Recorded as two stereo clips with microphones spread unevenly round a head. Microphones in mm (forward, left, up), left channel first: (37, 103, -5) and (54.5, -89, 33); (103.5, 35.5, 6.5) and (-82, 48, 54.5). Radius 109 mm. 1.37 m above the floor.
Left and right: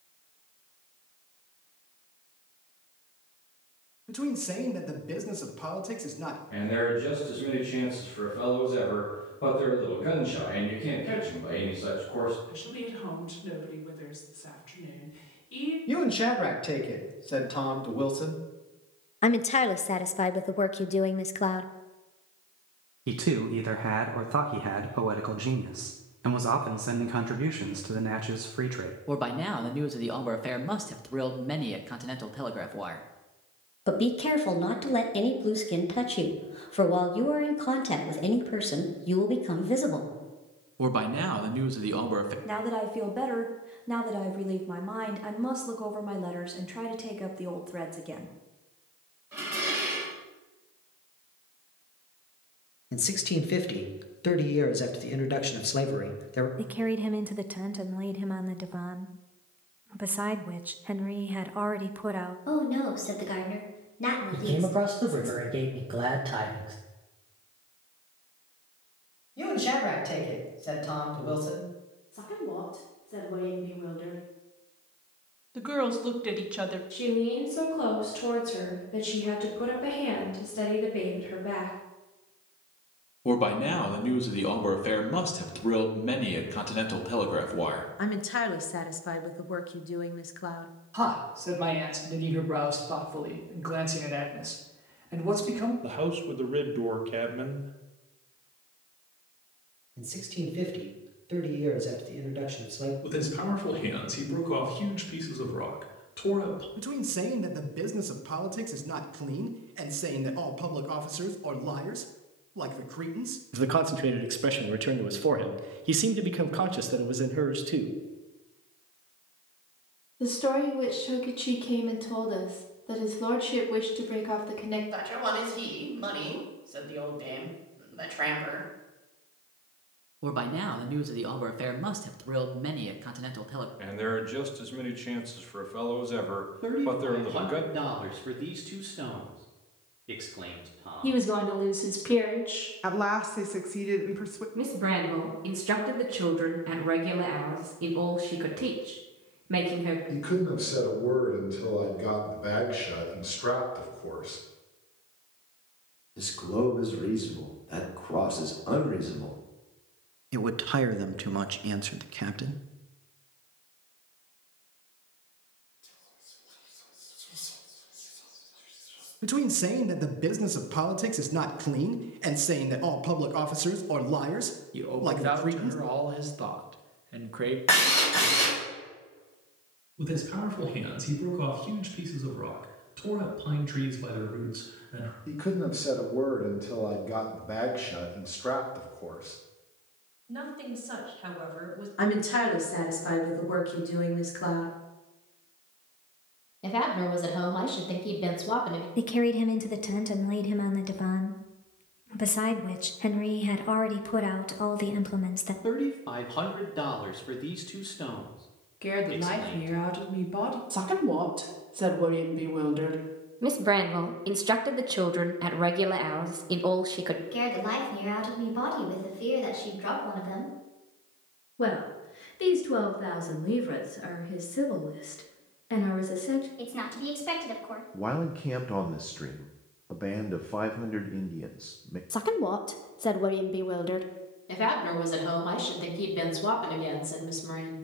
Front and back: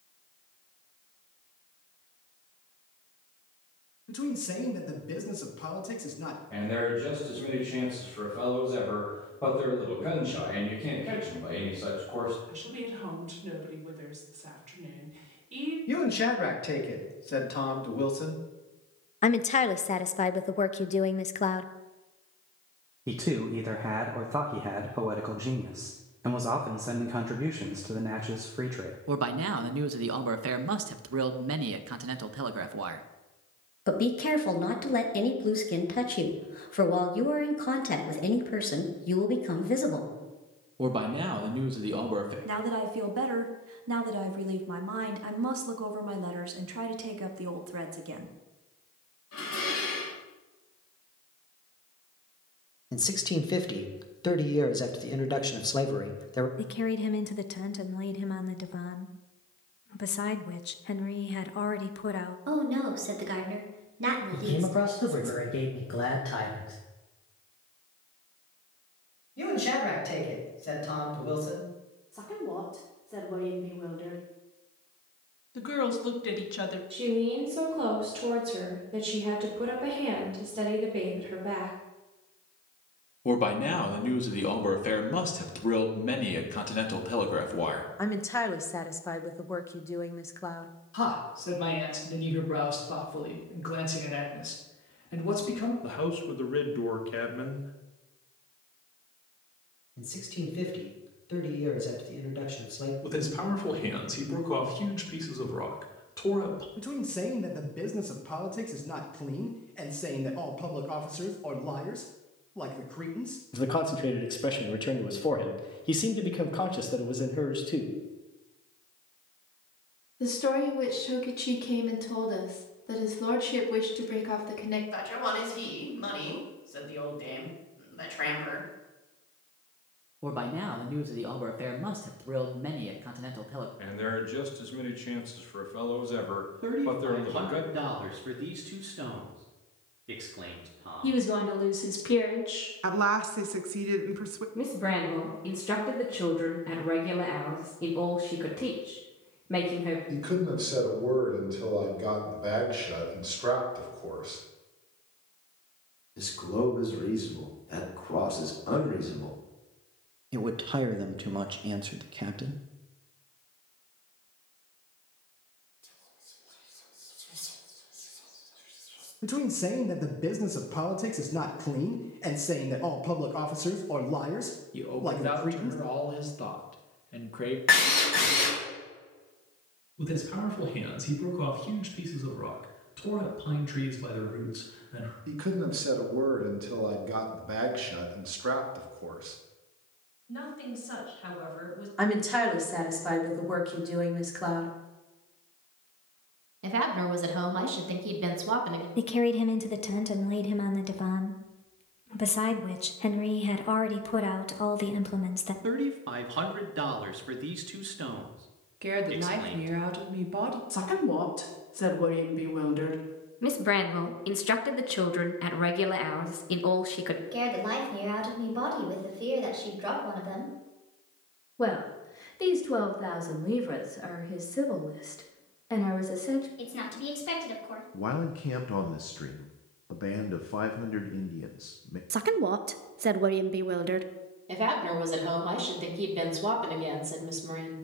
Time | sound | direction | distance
4.1 | a man speaking | 10° left | 1.9 m
6.5 | a man speaking | 70° left | 4.5 m
12.5 | a woman speaking | 125° left | 3 m
15.9 | a man speaking | 30° left | 1.9 m
19.2 | a woman speaking | 45° left | 0.6 m
23.1 | a man speaking | 105° right | 0.6 m
29.1 | a man speaking | straight behind | 0.6 m
33.9 | a woman speaking | 35° left | 1.3 m
40.8 | a man speaking | 115° right | 0.8 m
42.5 | a woman speaking | 175° right | 1.1 m
49.3 | dishes clattering | 5° right | 4.5 m
52.9 | a man speaking | 65° left | 1.0 m
56.6 | a woman speaking | straight ahead | 0.7 m
62.5 | a woman speaking | 150° left | 1.8 m
64.3 | a man speaking | 25° right | 1.1 m
69.4 | a man speaking | 30° left | 4 m
72.1 | a woman speaking | 65° left | 1.8 m
75.5 | a woman speaking | straight ahead | 1.5 m
76.9 | a woman speaking | 115° left | 2.5 m
83.2 | a man speaking | 40° left | 1.4 m
88.0 | a woman speaking | 75° left | 0.8 m
90.9 | a man speaking | 5° right | 3 m
95.8 | a man speaking | 30° right | 1.2 m
100.0 | a man speaking | 30° right | 4 m
103.0 | a man speaking | 65° left | 2 m
106.8 | a man speaking | 95° right | 0.9 m
113.5 | a man speaking | 65° right | 1.0 m
120.2 | a woman speaking | 30° left | 2.5 m
124.9 | a man speaking | 15° right | 4 m
130.2 | a man speaking | 105° right | 0.6 m
133.8 | a man speaking | 5° left | 1.6 m
136.6 | a man speaking | 145° right | 1.2 m
141.0 | a woman speaking | 15° left | 1.7 m
142.8 | a woman speaking | 175° right | 0.7 m
144.6 | a woman speaking | 80° right | 1.1 m
150.1 | a man speaking | 105° left | 4 m
156.2 | a man speaking | 30° left | 3 m
160.3 | a man speaking | 115° right | 0.5 m
165.8 | whispering | 75° left | 3 m
169.2 | a man speaking | 85° right | 0.6 m
174.7 | a man speaking | 60° right | 1.0 m
177.7 | a drill | 35° left | 4 m
180.0 | a man speaking | 40° right | 3.5 m
185.3 | a man speaking | 175° left | 1.4 m
190.3 | a woman speaking | 20° right | 4.5 m
192.0 | a woman speaking | 85° left | 2.5 m
196.6 | a woman speaking | 165° left | 1.2 m
199.0 | a woman speaking | 50° left | 0.9 m
205.6 | a man speaking | 160° left | 1.1 m
208.8 | a woman speaking | 140° left | 1.3 m
210.7 | a woman speaking | 20° right | 1.8 m
213.4 | a woman speaking | 15° right | 0.9 m
217.3 | a woman speaking | 105° left | 3.5 m
221.6 | a woman speaking | 70° left | 1.6 m
226.6 | a woman speaking | 15° left | 3.5 m
227.9 | a man speaking | 5° left | 0.6 m
232.1 | a woman speaking | 145° left | 0.5 m
234.5 | a woman speaking | 120° left | 2 m